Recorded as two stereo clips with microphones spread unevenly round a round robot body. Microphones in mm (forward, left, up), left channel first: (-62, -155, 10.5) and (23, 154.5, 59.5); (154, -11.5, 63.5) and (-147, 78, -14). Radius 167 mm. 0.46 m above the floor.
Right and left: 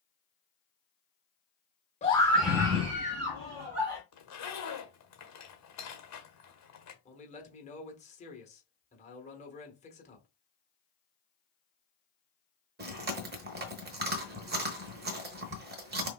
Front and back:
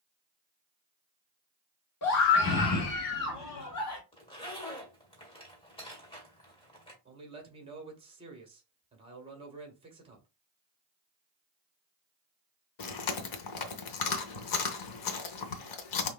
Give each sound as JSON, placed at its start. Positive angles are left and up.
{"t": 2.0, "sound": "a scream", "azimuth_deg": -55, "distance_m": 1.0}
{"t": 4.1, "sound": "a zipper", "azimuth_deg": -95, "distance_m": 1.7}
{"t": 7.0, "sound": "a man speaking", "azimuth_deg": -150, "distance_m": 1.6}
{"t": 12.8, "sound": "chewing", "azimuth_deg": 10, "distance_m": 0.9}